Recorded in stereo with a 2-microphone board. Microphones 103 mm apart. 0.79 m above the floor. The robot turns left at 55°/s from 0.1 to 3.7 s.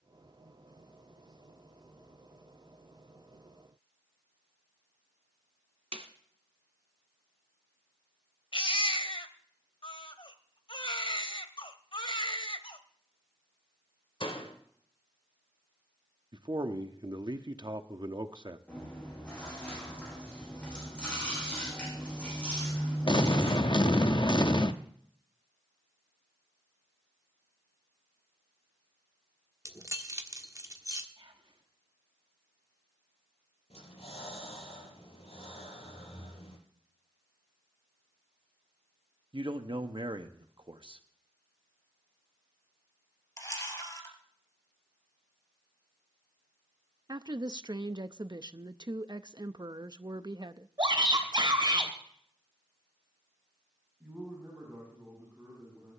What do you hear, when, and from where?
5.9 s a snare drum: 70° right (ahead or behind), 1.7 m
8.5 s a baby crying: 55° left (ahead or behind), 1.0 m
14.2 s a door slam: 60° left (ahead or behind), 3 m
16.3 s a man speaking: 45° right (ahead or behind), 1.1 m
18.7 s chewing: 10° left (ahead or behind), 9.5 m
23.1 s an explosion: 50° left (ahead or behind), 0.8 m
29.6 s keys jangling: 30° right (ahead or behind), 1.2 m
31.2 s whispering: 50° right (ahead or behind), 1.9 m
33.7 s breathing: 85° left, 6.5 m
39.3 s a man speaking: 55° right (ahead or behind), 1.2 m
43.4 s a camera shutter: 30° left (ahead or behind), 2.5 m
47.1 s a woman speaking: 40° right (ahead or behind), 0.6 m
50.8 s a shout: 45° right (ahead or behind), 3.5 m
54.0 s a man speaking: 15° right (ahead or behind), 6.5 m